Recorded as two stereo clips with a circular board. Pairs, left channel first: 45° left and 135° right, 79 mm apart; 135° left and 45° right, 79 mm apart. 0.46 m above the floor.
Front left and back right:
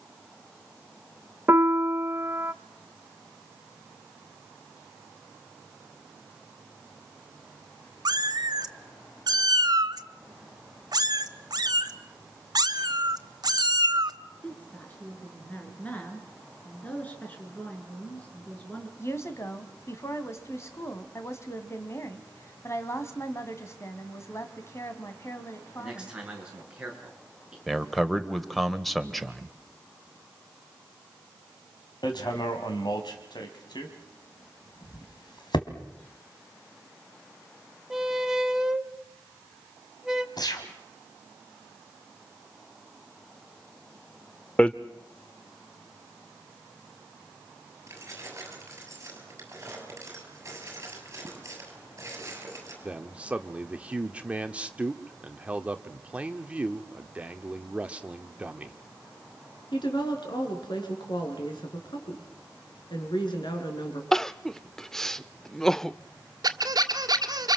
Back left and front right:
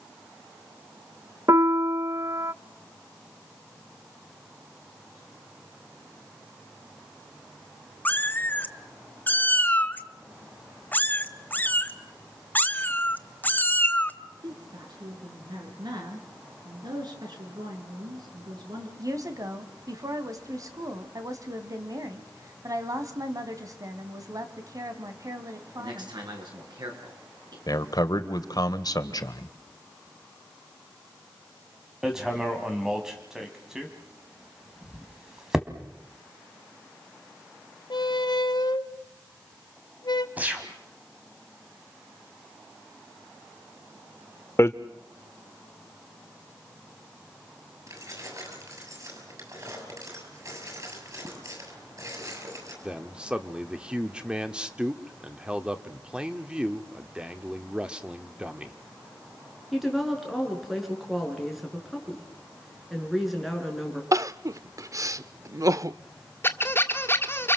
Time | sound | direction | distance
1.5 | a piano | 80° right | 0.7 m
8.1 | a cat meowing | 160° right | 1.0 m
14.4 | a woman speaking | 25° right | 6.5 m
19.0 | a woman speaking | 5° right | 3 m
25.8 | a man speaking | 60° right | 7 m
27.7 | a man speaking | 135° left | 1.7 m
32.0 | hammering | 40° left | 3.5 m
37.9 | a squeak | 140° left | 1.1 m
40.4 | a gunshot | 25° left | 3 m
44.6 | hammering | 110° left | 1.0 m
47.9 | keys jangling | 85° right | 7 m
52.8 | a man speaking | 95° right | 1.3 m
59.7 | a woman speaking | 45° left | 5.5 m
64.1 | crying | 40° right | 0.5 m
66.4 | a squeak | 165° right | 1.6 m